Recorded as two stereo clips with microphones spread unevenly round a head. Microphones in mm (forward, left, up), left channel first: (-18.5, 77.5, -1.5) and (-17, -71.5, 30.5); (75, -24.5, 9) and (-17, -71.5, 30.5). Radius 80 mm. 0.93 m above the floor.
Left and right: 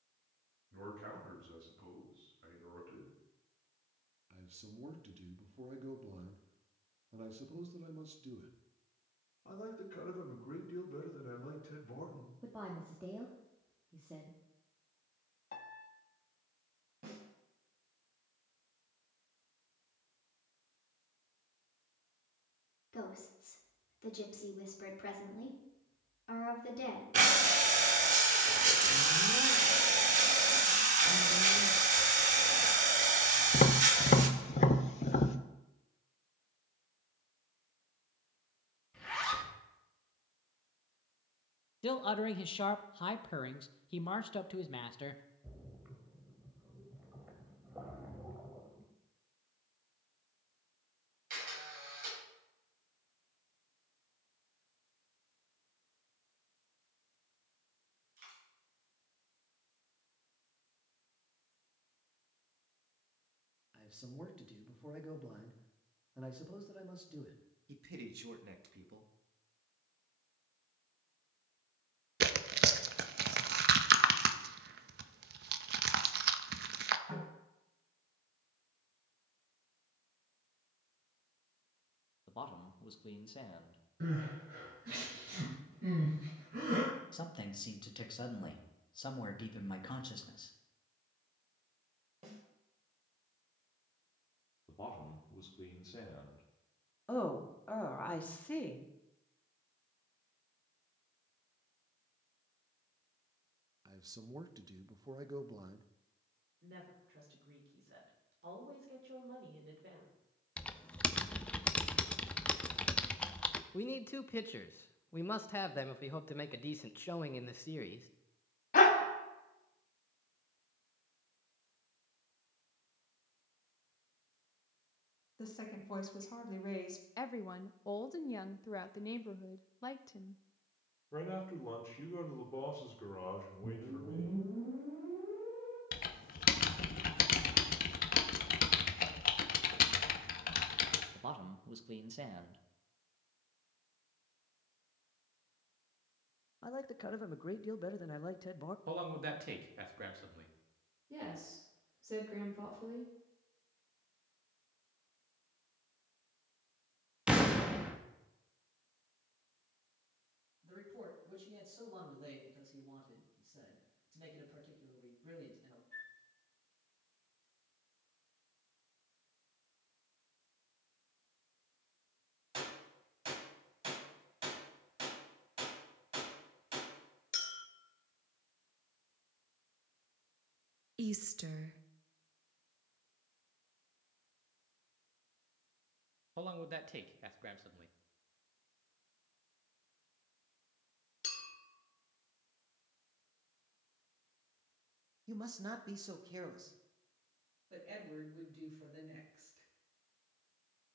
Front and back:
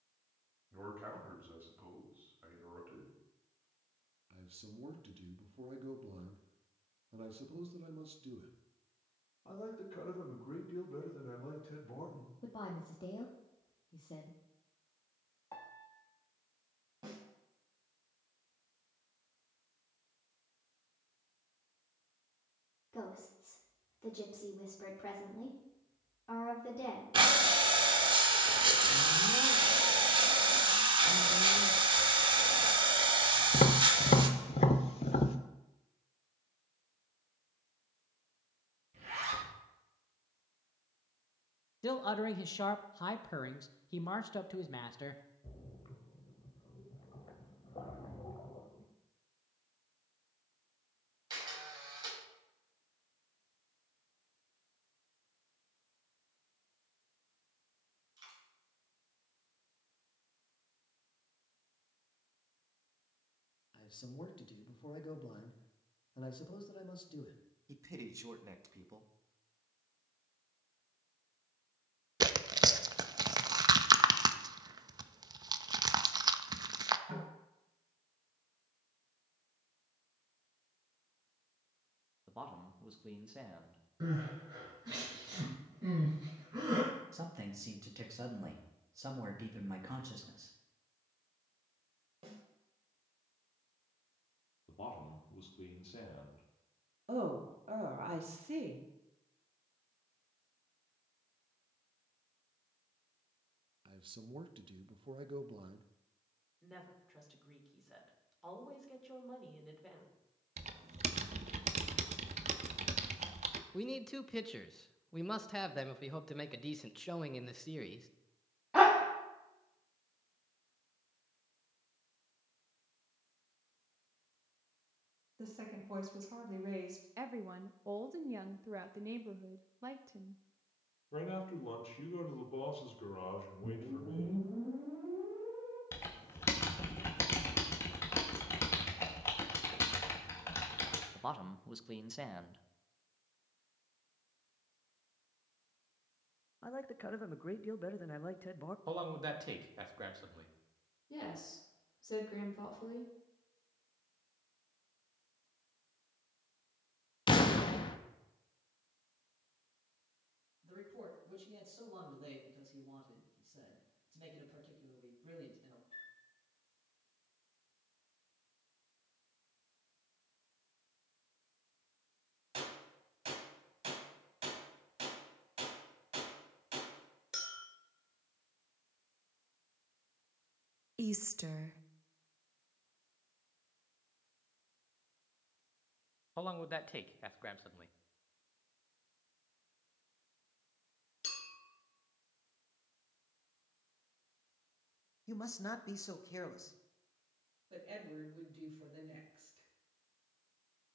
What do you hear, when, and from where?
0.7 s a man speaking: 85° right, 6 m
4.3 s a man speaking: 135° right, 1.4 m
9.4 s a man speaking: 55° left, 3 m
12.4 s a woman speaking: 5° right, 1.5 m
15.5 s a piano: 95° left, 1.5 m
17.0 s a snare drum: 110° right, 7 m
22.9 s a woman speaking: 100° left, 3 m
27.1 s breathing: 120° right, 1.2 m
33.5 s tapping: 50° left, 0.7 m
38.9 s a zipper: 175° left, 1.7 m
41.8 s a man speaking: 60° left, 0.6 m
45.4 s a splash: 15° right, 1.8 m
51.3 s a camera shutter: 110° right, 7.5 m
58.2 s a dropped coin: 110° right, 5.5 m
63.7 s a man speaking: straight ahead, 1.6 m
67.7 s a man speaking: 90° right, 1.3 m
72.2 s tearing paper: 100° right, 0.7 m
77.1 s knocking: 140° right, 5.5 m
82.3 s a man speaking: 120° left, 1.3 m
84.0 s crying: 110° right, 7.5 m
87.1 s a man speaking: 140° left, 1.6 m
92.2 s a snare drum: 130° right, 3 m
94.7 s a man speaking: 25° left, 1.8 m
97.1 s a woman speaking: 165° left, 1.6 m
103.8 s a man speaking: 155° right, 0.8 m
106.6 s a woman speaking: 65° right, 4 m
110.6 s typing on a keyboard: 175° left, 0.6 m
113.7 s a man speaking: 85° left, 0.6 m
118.7 s a dog barking: 125° left, 2.5 m
125.4 s a woman speaking: 145° left, 1.8 m
127.2 s a woman speaking: 140° left, 0.6 m
131.1 s a man speaking: 20° left, 2.5 m
133.6 s a whoosh: 100° right, 4.5 m
135.9 s typing on a keyboard: 95° left, 0.9 m
141.2 s a man speaking: 55° right, 0.8 m
146.6 s a man speaking: 75° left, 0.5 m
148.9 s a man speaking: 105° right, 1.7 m
151.1 s a woman speaking: 15° right, 3 m
157.3 s an explosion: 5° right, 1.1 m
160.6 s a man speaking: 135° right, 7 m
165.9 s a flute: 15° left, 3 m
172.5 s a gunshot: 140° right, 2.5 m
177.3 s a clink: 120° left, 2.5 m
181.0 s a woman speaking: 85° right, 0.7 m
186.4 s a man speaking: 45° right, 0.7 m
191.2 s a clink: 50° left, 1.6 m
195.3 s a man speaking: 20° right, 1.1 m
197.7 s a woman speaking: 130° right, 6.5 m